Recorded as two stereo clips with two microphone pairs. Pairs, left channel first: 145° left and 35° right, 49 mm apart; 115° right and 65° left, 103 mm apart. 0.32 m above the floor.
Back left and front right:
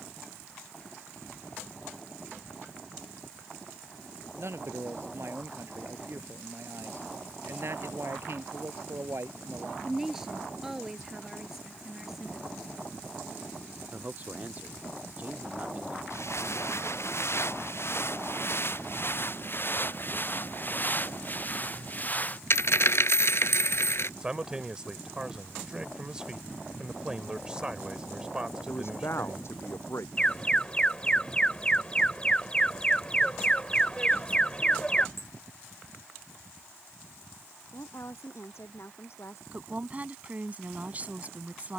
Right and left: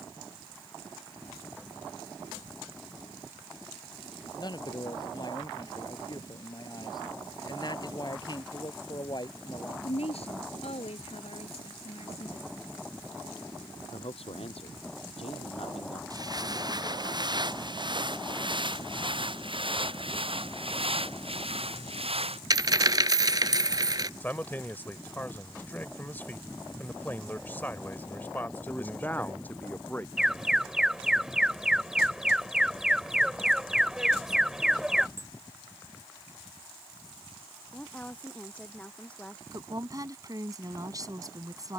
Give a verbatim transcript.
None of it is of my own country are beautiful in my eyes, and that is why I came to look for a wife in the land. The nations always have our respect and our sympathy. Her hopes were answered. Jane had not been long. Simultaneously, Tarzan dragged from his feet, and the plane lurched sideways in response to the new stream. It was bound to be a break. Aunt Allison answered Malcolm's last. Cook one pound of prunes in a large saucepan with sliced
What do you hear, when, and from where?
4.4 s a man speaking: 70° right
9.8 s a woman speaking: 120° right
13.9 s a man speaking: 95° right
16.1 s footsteps: 115° left; by 22.4 s 85° left
22.5 s a dropped coin: 115° left
24.2 s a man speaking: 80° right
28.7 s a man speaking: 175° left
30.2 s an alarm: 140° left
35.2 s tapping: 130° left
37.7 s a woman speaking: 170° left
39.5 s a woman speaking: 15° left